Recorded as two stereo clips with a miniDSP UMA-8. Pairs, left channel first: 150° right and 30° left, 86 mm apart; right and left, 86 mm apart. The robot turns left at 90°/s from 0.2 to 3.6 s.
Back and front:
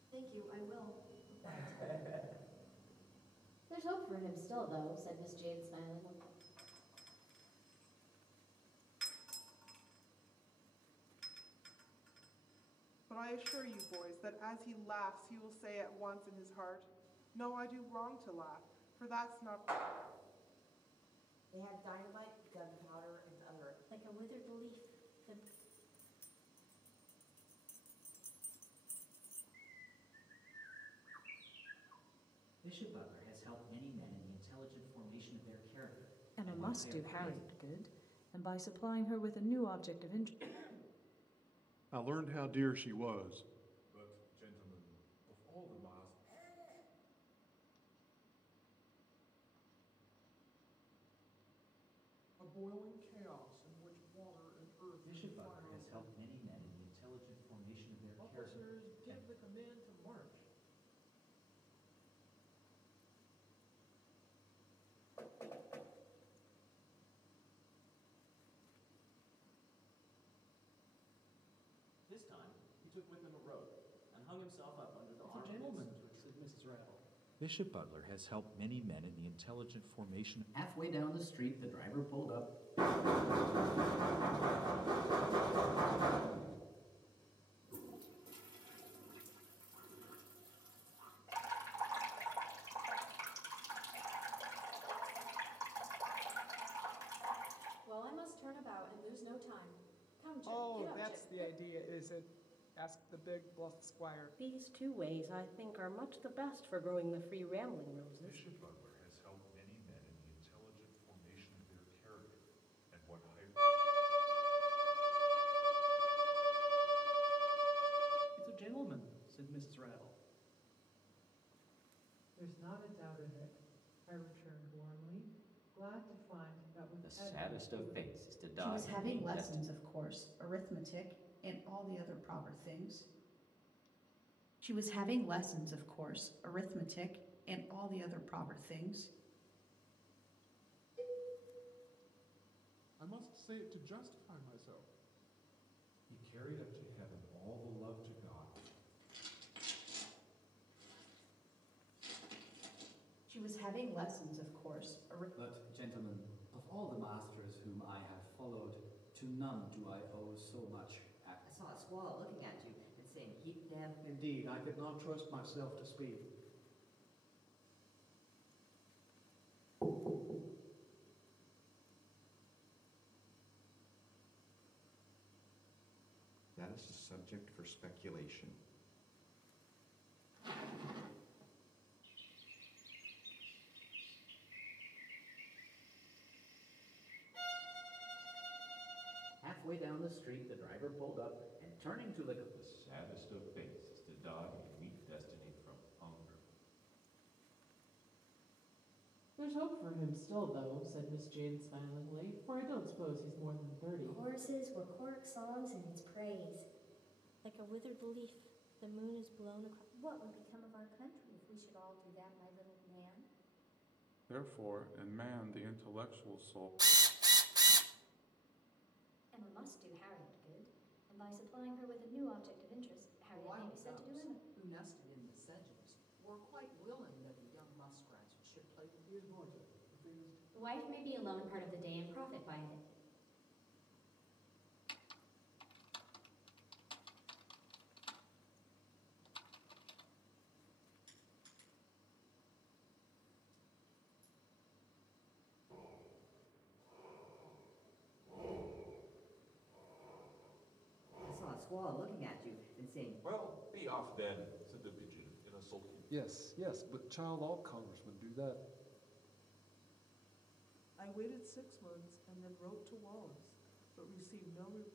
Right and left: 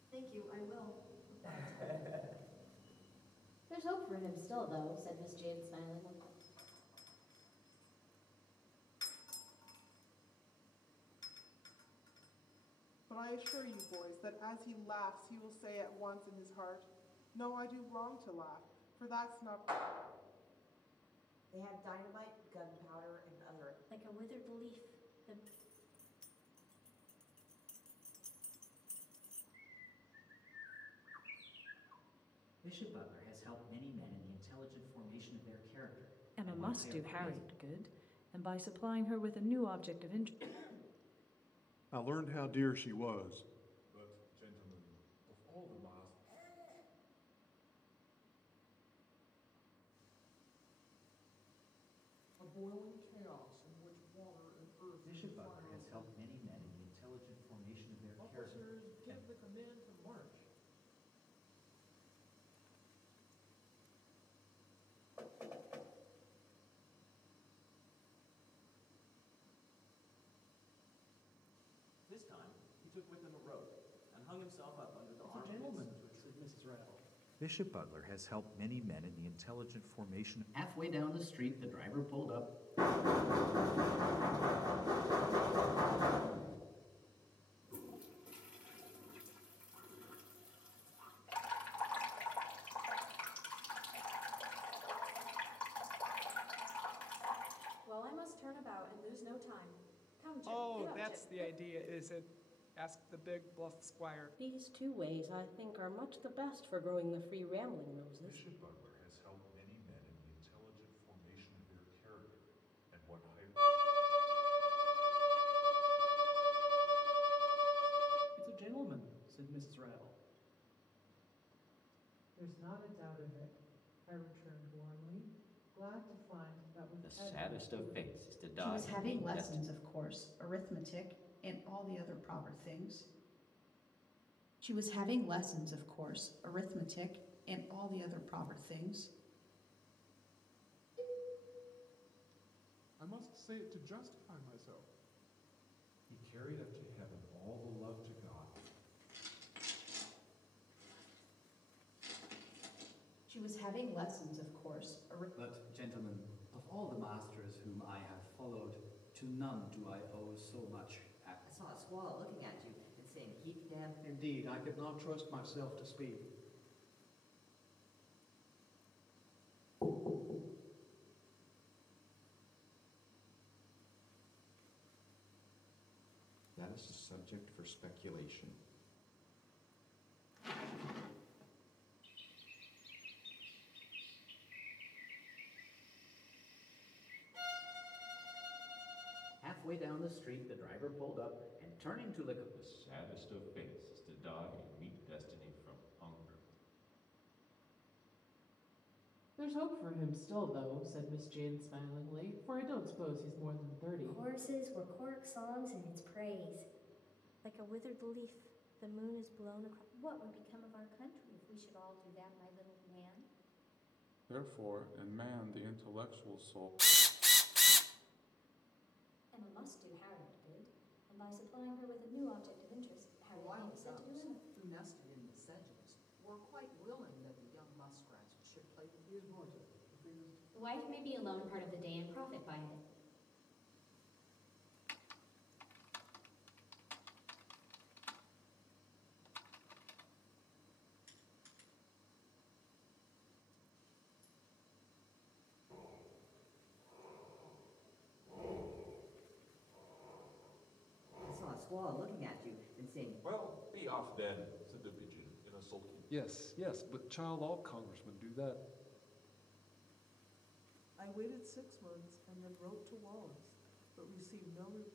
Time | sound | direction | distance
0.1 | a woman speaking | 15° left | 6 m
1.4 | laughter | 155° right | 5.5 m
3.7 | a woman speaking | 20° left | 2 m
6.2 | a doorbell | 55° right | 2.5 m
13.1 | a woman speaking | 70° right | 0.9 m
19.7 | a clap | 90° left | 3.5 m
21.5 | a woman speaking | 45° left | 4.5 m
23.9 | a woman speaking | 10° left | 2.0 m
25.5 | keys jangling | 160° right | 0.6 m
29.5 | a bird | 145° left | 1.8 m
32.6 | a man speaking | 45° left | 6 m
36.4 | a woman speaking | 160° left | 0.8 m
40.4 | a cough | 35° right | 2.5 m
41.9 | a man speaking | 35° right | 0.5 m
43.9 | a man speaking | 95° left | 4 m
46.2 | a squeak | 95° left | 6 m
52.4 | a woman speaking | 60° right | 1.8 m
55.0 | a man speaking | 30° left | 1.6 m
58.2 | a man speaking | 65° left | 3 m
65.2 | knocking | 145° left | 3 m
72.1 | a man speaking | 40° left | 4.5 m
75.2 | a man speaking | 50° left | 2 m
77.4 | a man speaking | 40° left | 0.5 m
80.5 | a man speaking | 165° left | 1.9 m
82.8 | knocking | 55° left | 3 m
87.6 | a toilet flushing | 15° left | 2 m
91.3 | dripping | 15° right | 3 m
97.9 | a woman speaking | 40° left | 3 m
100.5 | a woman speaking | 175° left | 0.6 m
104.4 | a woman speaking | 95° left | 1.1 m
108.2 | a man speaking | 105° left | 3.5 m
113.6 | a violin | 70° left | 1.6 m
118.4 | a man speaking | 130° left | 1.5 m
122.4 | a woman speaking | 75° left | 2.5 m
127.0 | a man speaking | 20° right | 1.4 m
128.6 | a woman speaking | 15° right | 1.4 m
134.6 | a woman speaking | 100° left | 1.2 m
141.0 | a cowbell | 95° left | 4.5 m
143.0 | a man speaking | 50° left | 0.8 m
146.1 | a man speaking | 55° left | 5.5 m
148.6 | a rattle | 35° left | 3 m
153.3 | a woman speaking | 30° right | 3 m
155.3 | a man speaking | 15° left | 5 m
161.4 | a woman speaking | 65° left | 6 m
164.0 | a man speaking | 10° left | 4.5 m
169.8 | knocking | 50° right | 2 m
176.6 | a man speaking | 80° right | 1.0 m
180.4 | a zipper | straight ahead | 1.2 m
182.0 | a bird | 15° right | 4 m
187.3 | a violin | 135° left | 4 m
189.4 | a man speaking | straight ahead | 1.7 m
192.5 | a man speaking | 5° left | 4 m
199.4 | a woman speaking | 15° left | 1.5 m
203.9 | a woman speaking | 25° left | 4 m
207.4 | a woman speaking | 35° left | 0.8 m
209.9 | a woman speaking | 10° right | 2.5 m
214.3 | a man speaking | 95° left | 0.9 m
216.8 | a drill | straight ahead | 0.8 m
219.3 | a woman speaking | 45° right | 3.5 m
223.3 | a woman speaking | 50° left | 3 m
229.1 | a man speaking | 10° left | 3 m
230.5 | a woman speaking | 15° right | 3.5 m
234.9 | typing on a keyboard | 155° right | 0.5 m
241.1 | crushing | 30° left | 5 m
245.7 | breathing | 50° left | 4 m
251.3 | a woman speaking | 140° left | 1.9 m
253.2 | a man speaking | 70° left | 2.5 m
256.1 | a man speaking | 10° right | 0.8 m
261.0 | a woman speaking | 145° left | 0.9 m